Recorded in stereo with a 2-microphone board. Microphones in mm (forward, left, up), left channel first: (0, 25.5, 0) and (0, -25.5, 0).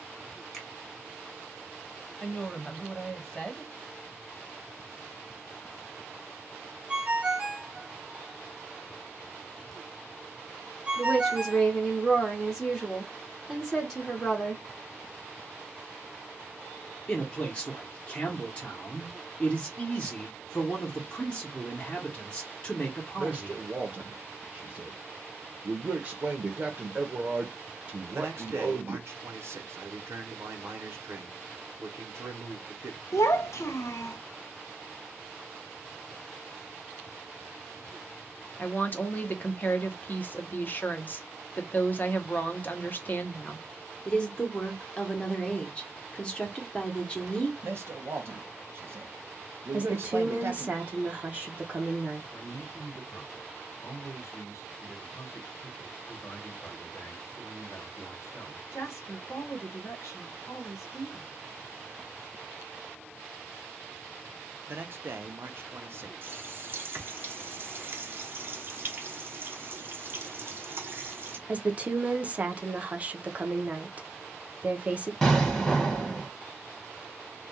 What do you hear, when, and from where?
0.5 s a finger snap: 5° left (ahead or behind), 0.9 m
2.2 s a woman speaking: 15° left (ahead or behind), 1.2 m
6.9 s a ringtone: 20° right (ahead or behind), 0.7 m
11.0 s a woman speaking: centre (ahead or behind), 0.8 m
17.1 s a man speaking: 20° left (ahead or behind), 0.8 m
23.2 s a man speaking: 20° right (ahead or behind), 0.6 m
28.1 s a man speaking: 60° right (ahead or behind), 0.8 m
33.1 s a child speaking: 75° left (ahead or behind), 0.6 m
38.6 s a woman speaking: 35° left (ahead or behind), 0.7 m
44.0 s a woman speaking: 20° left (ahead or behind), 0.8 m
47.6 s a man speaking: 50° right (ahead or behind), 0.8 m
49.7 s a woman speaking: 30° right (ahead or behind), 0.6 m
52.3 s a man speaking: 70° left (ahead or behind), 1.2 m
58.7 s a woman speaking: 75° left (ahead or behind), 1.3 m
64.7 s a man speaking: 50° right (ahead or behind), 0.6 m
66.2 s a running tap: 45° right (ahead or behind), 0.7 m
71.5 s a woman speaking: 30° right (ahead or behind), 0.5 m
75.2 s an explosion: 10° left (ahead or behind), 1.3 m